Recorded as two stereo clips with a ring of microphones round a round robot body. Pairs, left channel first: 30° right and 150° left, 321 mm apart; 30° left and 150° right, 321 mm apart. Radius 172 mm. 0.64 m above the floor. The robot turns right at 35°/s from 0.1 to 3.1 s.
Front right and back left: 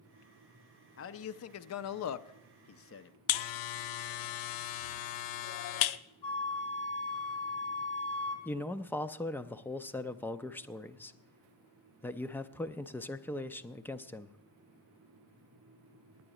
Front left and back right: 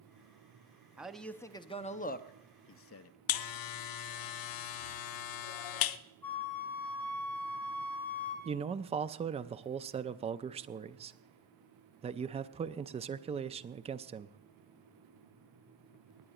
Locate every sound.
1.0 s a man speaking: 65° right, 0.7 m; by 3.1 s 10° left, 0.7 m
3.3 s a buzzer: straight ahead, 0.5 m
6.2 s a flute: 55° right, 3 m
8.4 s a man speaking: 105° right, 0.6 m